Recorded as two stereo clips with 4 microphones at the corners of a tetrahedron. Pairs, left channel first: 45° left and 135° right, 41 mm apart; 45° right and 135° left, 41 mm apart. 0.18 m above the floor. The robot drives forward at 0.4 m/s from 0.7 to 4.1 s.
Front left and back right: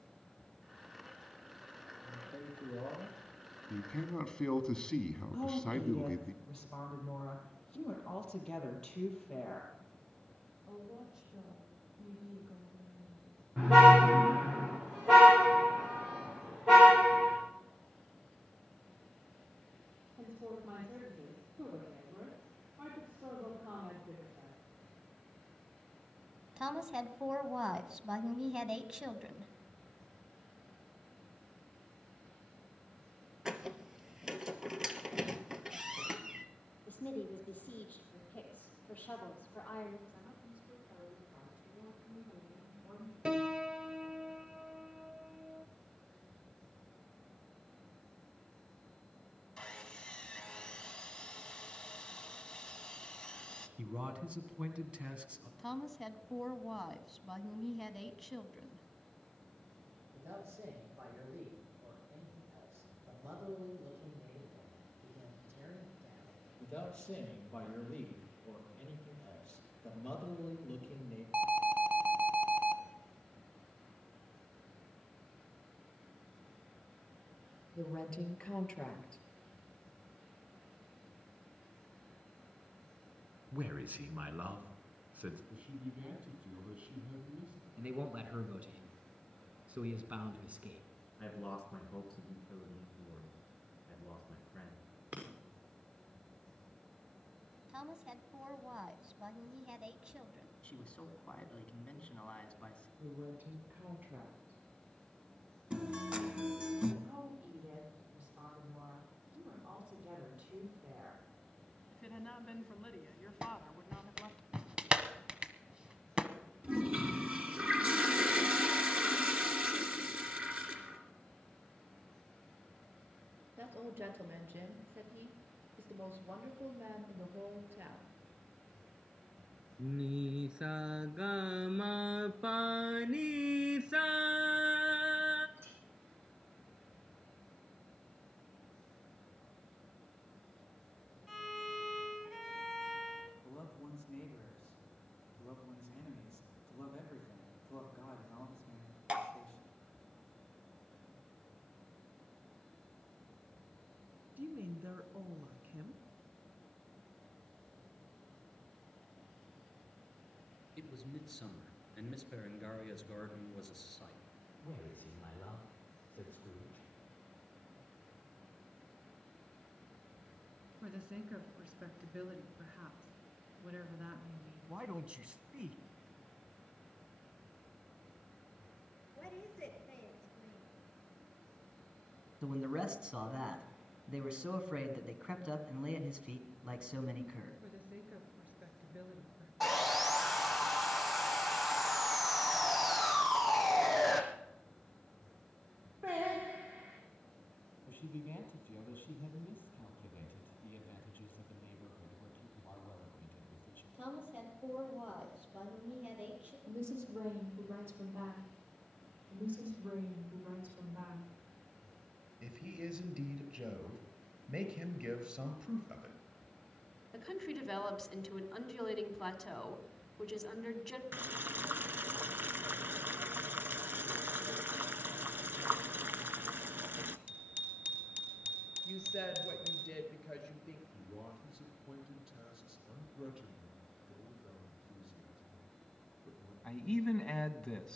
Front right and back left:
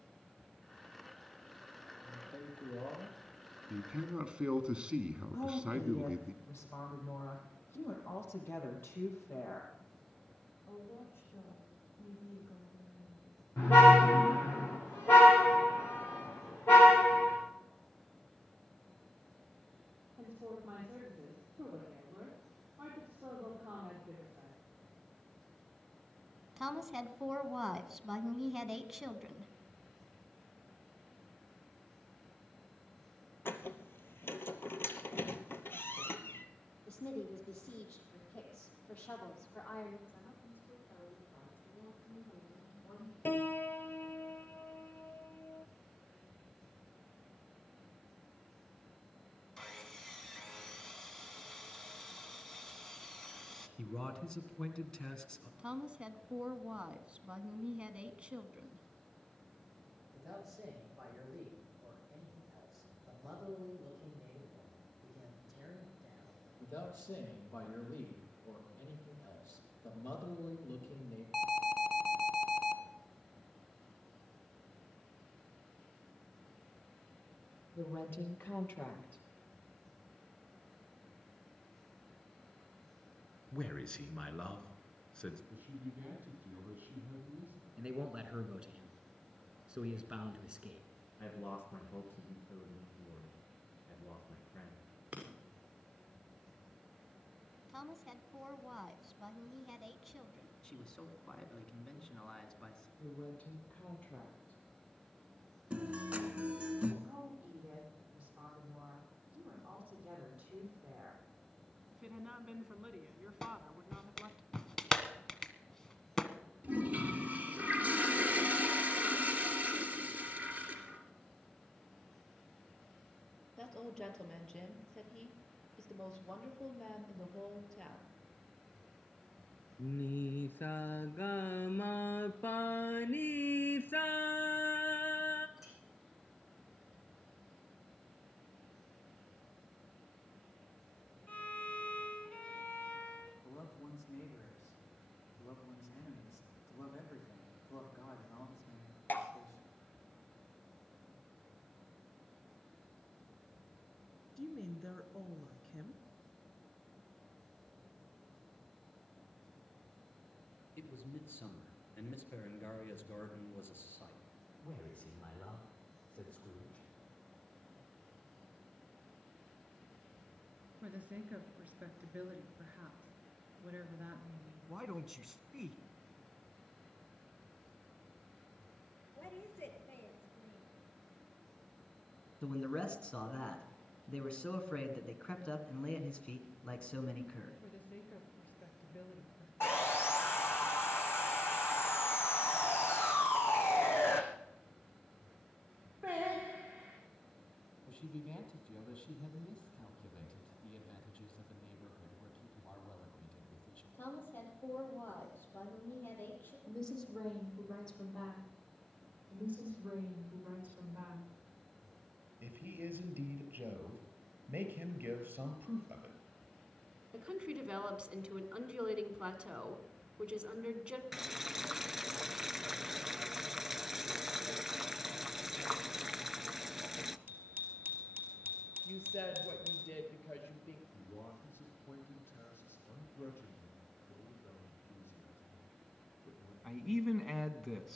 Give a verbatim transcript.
You cannot fail to see how oh, decidedly... Edith, responded Nora. You are altogether too fair. A watchdog may be a Henceforth my services, Philip Edward, are to serve upon at Bickford. Thomas had four wives, by whom he had eight children. The smithy was besieged for picks, for shovels, for iron. Some of these were found across the walking lane. He wrought his appointed tasks. Thomas had four wives, by whom he had eight children. Without saying, by your leave, or anything else, the motherly-looking native woman began tearing down. Without saying, by your leave, or anything else, the motherly-looking native... The renting contract. Where is he, my love? Said she began to feel that she had missed. And they won't let her go to him. So he is bound to escape. I have lost my hopes of utility in the world. I have lost my friend. Thomas had four wives, by whom he had eight children. She was so quietly conventionalized by the renting contract. Oh, Edith, responded Nora, you are altogether too fair. If it had not been for Lydia, your father would not have left us. That old gentleman, Jim, said he, is the most wonderful man in the whole town. Ni sa ga ma pa ni sa. To love one's neighbors, to love one's enemies, to love everything, to love God in all his manifestations. Do you mean they're all like him? It was midsummer, and Miss Berengaria's garden was a sight. Where is he, my love? Said Scrooge. For the sake of respectability, perhaps, whatever that may mean. Why don't you speak? What is it? They exclaimed. So when the rest saw that, they were so afraid that they crept up and lay at his feet like so many curs. For the sake of respectability, perhaps. She began to feel that she had miscalculated the advantages of a neighborhood where people are well acquainted with each other. Thomas had four wives, by whom he had eight children. Missus Rain, who writes from Bath. Missus Rain, who writes from Bath. If he is indeed Jove, make him give some proof of it. The country develops into an undulating plateau, which is under gen- You said what you did because you think he wrought his appointed tasks ungrudgingly, full of enthusiasm. I even add this.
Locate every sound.
2.0 s a man speaking: 5° right, 3 m; by 3.2 s 10° right, 2.5 m
3.7 s a man speaking: 85° left, 1.1 m; by 6.3 s 100° left, 1.1 m
5.3 s a woman speaking: 25° right, 4.5 m
10.7 s a woman speaking: 60° right, 7.5 m
13.6 s a car horn: 60° right, 9 m
20.2 s a woman speaking: 170° right, 5 m
26.6 s a woman speaking: 155° right, 1.3 m
33.5 s a squeak: 60° right, 1.2 m
36.9 s a woman speaking: 5° right, 5 m
40.1 s a woman speaking: 80° right, 8 m
43.2 s a piano: 65° right, 0.8 m
49.6 s sawing: 15° left, 1.8 m
53.8 s a man speaking: 105° right, 1.9 m
55.6 s a woman speaking: 130° left, 1.1 m
60.1 s a man speaking: 140° right, 9.5 m
66.6 s a man speaking: 25° right, 6 m
71.3 s an alarm: 135° right, 1.1 m
77.8 s a woman speaking: 25° right, 3.5 m
83.5 s a man speaking: 105° right, 1.9 m
85.5 s a man speaking: straight behind, 6.5 m
87.8 s a man speaking: 170° right, 1.6 m
91.2 s a man speaking: 30° right, 2.5 m
95.1 s breaking glass: 170° right, 5.5 m
97.7 s a woman speaking: 140° right, 1.0 m
100.6 s a man speaking: 10° left, 1.9 m
103.0 s a woman speaking: 100° right, 3.5 m
105.7 s a guitar: straight behind, 2 m
107.0 s a woman speaking: 170° right, 7.5 m
111.9 s a woman speaking: 85° left, 1.3 m
113.4 s a clap: 105° right, 1.1 m
116.6 s a toilet flushing: 175° right, 3.5 m
123.6 s a woman speaking: 120° right, 3 m
129.8 s singing: 70° right, 0.7 m
135.6 s a clink: 140° right, 7 m
141.3 s a violin: 50° right, 1.7 m
143.4 s a man speaking: 25° right, 5.5 m
149.1 s dripping: 75° right, 2.0 m
154.4 s a woman speaking: 120° right, 1.6 m
160.8 s a man speaking: 35° right, 2.5 m
164.6 s a man speaking: straight ahead, 4.5 m
170.8 s a woman speaking: 175° left, 2.0 m
174.7 s a man speaking: 150° right, 1.2 m
179.2 s a woman speaking: 25° right, 3.5 m
182.4 s a man speaking: 90° right, 2 m
187.6 s a woman speaking: 90° right, 3 m
189.6 s sawing: 45° right, 2.5 m
196.0 s singing: 165° right, 8 m
197.9 s a man speaking: 10° left, 4 m
203.9 s a woman speaking: 75° right, 5.5 m
206.7 s a woman speaking: 120° right, 6.5 m
209.3 s a woman speaking: 170° right, 8.5 m
212.4 s a man speaking: 170° left, 3 m
217.1 s a woman speaking: 120° left, 1.7 m
221.1 s boiling: 145° right, 0.6 m
227.3 s a bicycle bell: straight behind, 2.5 m
228.8 s a woman speaking: 25° right, 3.5 m
230.9 s a man speaking: 60° right, 4.5 m
236.6 s a man speaking: 20° left, 1.2 m